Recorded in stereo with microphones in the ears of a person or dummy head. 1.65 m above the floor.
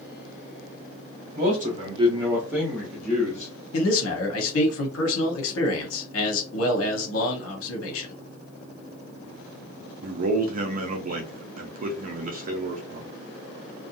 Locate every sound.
1.4 s a man speaking: 50° right (ahead or behind), 1.1 m; by 3.5 s 15° left (ahead or behind), 1.2 m
3.7 s a man speaking: 80° left, 1.1 m
10.0 s a man speaking: 50° right (ahead or behind), 0.6 m